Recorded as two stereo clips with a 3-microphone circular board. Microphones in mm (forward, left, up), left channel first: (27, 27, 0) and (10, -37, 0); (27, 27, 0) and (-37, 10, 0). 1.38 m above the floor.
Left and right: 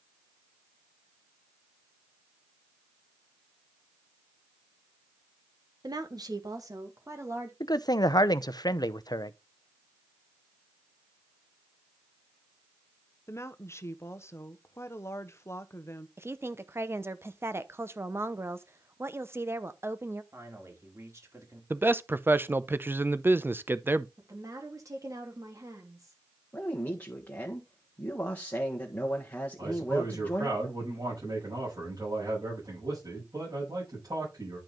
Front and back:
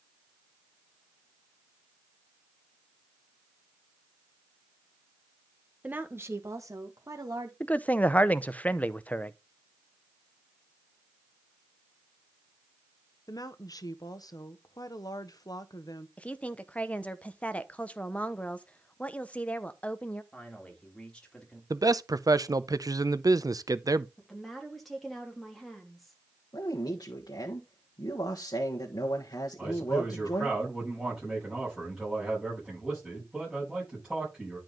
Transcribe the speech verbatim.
It's a good thing the Harlings are friendly with her. The mountain sheep also, quite a large flock of them. If you think the Kragans are pathetic cultural mongrels, what you'll see there will open your... Finally, he reached for the... Con- the best professional pitchers in the business get their... But the matter was taken out of my hands. When we meet you again, you lost saying that no one has any will to join. I suppose your crowd wouldn't want to make an offer until I have everything listed, but I'd like to talk to your...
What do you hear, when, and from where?
5.8 s a woman speaking: 100° right, 1.4 m; by 7.5 s 150° right, 2.5 m
7.6 s a man speaking: 85° left, 0.6 m
13.3 s a woman speaking: 30° left, 0.9 m
16.2 s a woman speaking: 55° right, 0.8 m
20.3 s a man speaking: 60° right, 3.5 m
21.7 s a man speaking: 160° right, 0.5 m
24.2 s a woman speaking: 75° right, 3 m
26.5 s a man speaking: 10° left, 1.5 m
29.6 s a man speaking: 85° right, 7.5 m